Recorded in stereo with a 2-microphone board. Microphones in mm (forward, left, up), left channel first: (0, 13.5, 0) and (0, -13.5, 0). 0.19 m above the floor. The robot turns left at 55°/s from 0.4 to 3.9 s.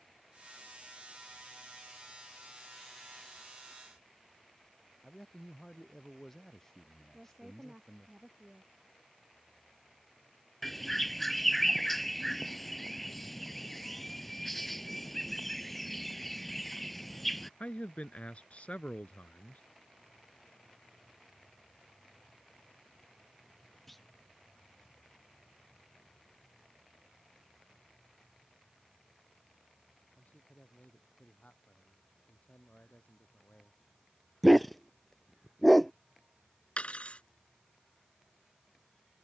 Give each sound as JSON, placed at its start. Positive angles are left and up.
{"t": 5.0, "sound": "a man speaking", "side_deg": 15}
{"t": 7.1, "sound": "a woman speaking", "side_deg": -25}
{"t": 10.6, "sound": "a bird", "side_deg": 5}
{"t": 17.6, "sound": "a man speaking", "side_deg": 60}
{"t": 23.9, "sound": "a clunk", "side_deg": 5}
{"t": 30.2, "sound": "a man speaking", "side_deg": 80}
{"t": 34.4, "sound": "a dog barking", "side_deg": 0}
{"t": 36.8, "sound": "cutlery clinking", "side_deg": 55}